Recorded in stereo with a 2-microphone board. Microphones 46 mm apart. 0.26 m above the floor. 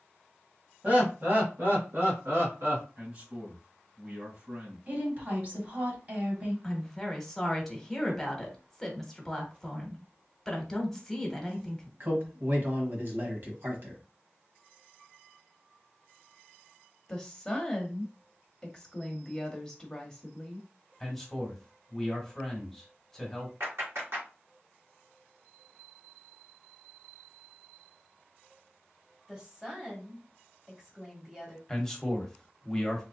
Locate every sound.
0.8 s laughter: 40° right (ahead or behind), 1.5 m; by 2.8 s 65° right (ahead or behind), 2.5 m
3.0 s a man speaking: 30° right (ahead or behind), 2.5 m
4.9 s a woman speaking: 40° right (ahead or behind), 1.8 m
6.6 s a woman speaking: 5° left (ahead or behind), 1.2 m
12.0 s a man speaking: 50° right (ahead or behind), 1.3 m
17.1 s a woman speaking: 15° left (ahead or behind), 0.9 m
21.0 s a man speaking: 10° left (ahead or behind), 1.5 m
23.6 s a clap: 65° right (ahead or behind), 2.5 m
29.3 s a woman speaking: 10° right (ahead or behind), 1.6 m
31.7 s a man speaking: 10° left (ahead or behind), 0.9 m